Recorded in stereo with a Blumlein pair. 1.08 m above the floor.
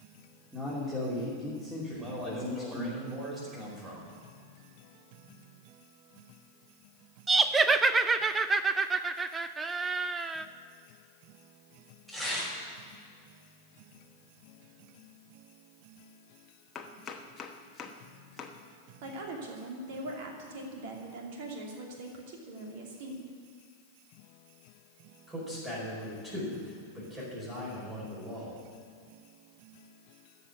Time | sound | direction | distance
0.5 | a man speaking | 5° right | 3 m
2.0 | a man speaking | 20° right | 5 m
7.3 | laughter | 15° right | 0.6 m
12.1 | tearing paper | 5° right | 5 m
16.8 | chopping | 20° left | 1.1 m
19.0 | a woman speaking | 50° right | 2.5 m
25.3 | a man speaking | 20° right | 4.5 m